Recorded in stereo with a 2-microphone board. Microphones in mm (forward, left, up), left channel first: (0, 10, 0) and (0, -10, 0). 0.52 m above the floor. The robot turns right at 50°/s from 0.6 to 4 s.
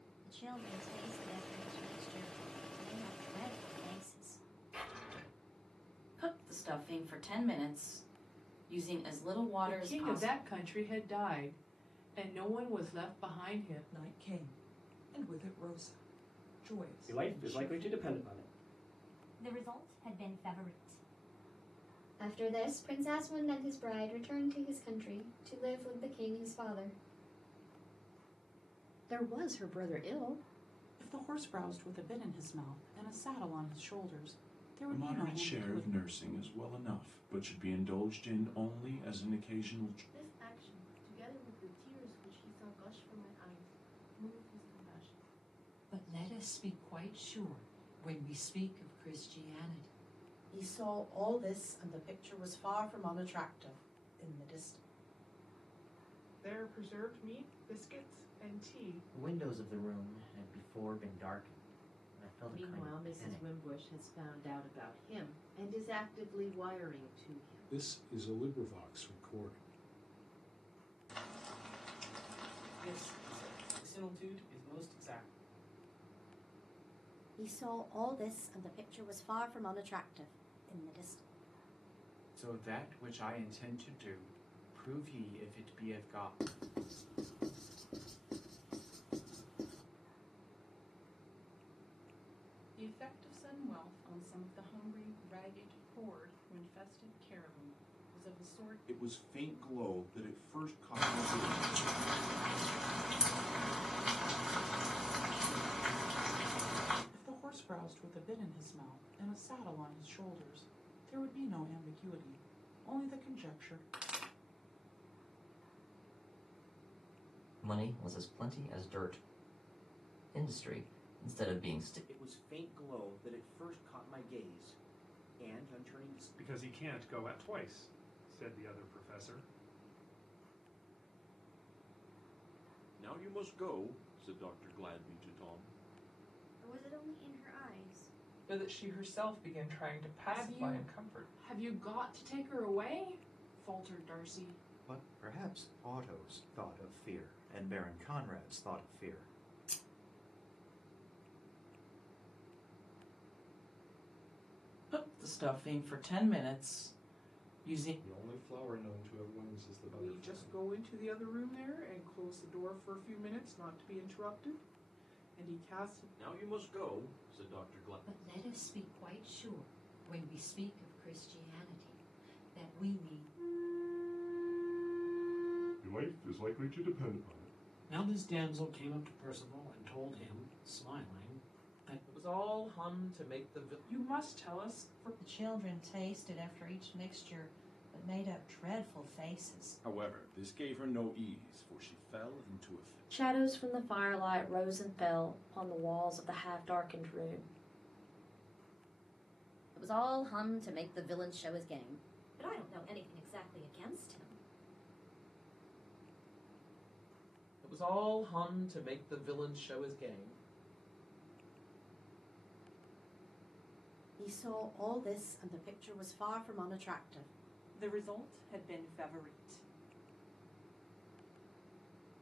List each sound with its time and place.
0.2 s a woman speaking: 5° left (ahead or behind), 1.2 m; by 4.5 s 5° right (ahead or behind), 1.2 m
4.7 s a drawer: 40° right (ahead or behind), 2.5 m
6.2 s a woman speaking: 45° right (ahead or behind), 2 m
9.7 s a woman speaking: 35° right (ahead or behind), 1.5 m
13.9 s a woman speaking: 5° right (ahead or behind), 2 m
17.1 s a man speaking: 20° left (ahead or behind), 1.1 m
19.4 s a woman speaking: 55° right (ahead or behind), 2.5 m
22.2 s a woman speaking: 20° right (ahead or behind), 2.5 m
29.1 s a woman speaking: 40° right (ahead or behind), 0.8 m
31.0 s a woman speaking: 40° right (ahead or behind), 0.9 m
34.9 s a man speaking: centre (ahead or behind), 1.4 m
40.1 s a woman speaking: 60° right (ahead or behind), 2 m
45.9 s a woman speaking: 10° right (ahead or behind), 2 m
50.5 s a woman speaking: 15° right (ahead or behind), 2 m
56.4 s a woman speaking: 20° left (ahead or behind), 2.5 m
59.1 s a man speaking: 45° right (ahead or behind), 1.4 m
62.5 s a woman speaking: 40° right (ahead or behind), 1.3 m
67.7 s a man speaking: 25° left (ahead or behind), 1.0 m
71.1 s frying: 30° left (ahead or behind), 0.7 m
72.8 s a man speaking: 55° right (ahead or behind), 2 m
77.4 s a woman speaking: 25° right (ahead or behind), 0.7 m
82.4 s a man speaking: 30° right (ahead or behind), 1.2 m
86.4 s writing: 25° left (ahead or behind), 0.7 m
92.8 s a woman speaking: 20° right (ahead or behind), 1.7 m
98.9 s a man speaking: 35° left (ahead or behind), 1.3 m
101.0 s frying: 35° right (ahead or behind), 2.5 m
107.1 s a woman speaking: 55° right (ahead or behind), 1.6 m
113.9 s a pop: 65° right (ahead or behind), 1.5 m
117.6 s a man speaking: 35° left (ahead or behind), 1.3 m
122.1 s a man speaking: 15° right (ahead or behind), 1.1 m
126.4 s a man speaking: 25° right (ahead or behind), 1.0 m
133.0 s a man speaking: 20° right (ahead or behind), 0.7 m
136.6 s a woman speaking: 25° right (ahead or behind), 1.2 m
138.5 s a woman speaking: 35° right (ahead or behind), 3 m
140.3 s a woman speaking: 5° right (ahead or behind), 2.5 m
144.9 s a man speaking: 50° right (ahead or behind), 0.9 m
149.7 s scissors: 70° left (ahead or behind), 0.9 m
154.9 s a woman speaking: 15° right (ahead or behind), 1.0 m
158.0 s a man speaking: 45° right (ahead or behind), 2.5 m
159.9 s a woman speaking: 20° left (ahead or behind), 1.2 m
166.2 s a man speaking: 50° right (ahead or behind), 1.9 m
168.1 s a woman speaking: 55° right (ahead or behind), 1.7 m
173.3 s a flute: 50° right (ahead or behind), 2.5 m
175.8 s a man speaking: 35° right (ahead or behind), 3 m
177.9 s a man speaking: 5° right (ahead or behind), 2 m
182.1 s a woman speaking: 30° right (ahead or behind), 1.6 m
183.9 s a woman speaking: 30° left (ahead or behind), 1.6 m
185.2 s a woman speaking: 20° right (ahead or behind), 2.5 m
189.8 s a man speaking: 15° left (ahead or behind), 0.9 m
193.1 s a woman speaking: 25° left (ahead or behind), 1.0 m
199.8 s a woman speaking: 10° left (ahead or behind), 0.7 m
202.4 s a woman speaking: 25° left (ahead or behind), 1.3 m
207.6 s a woman speaking: 60° right (ahead or behind), 1.4 m
214.2 s a woman speaking: 25° right (ahead or behind), 1.0 m
217.8 s a woman speaking: 20° left (ahead or behind), 1.0 m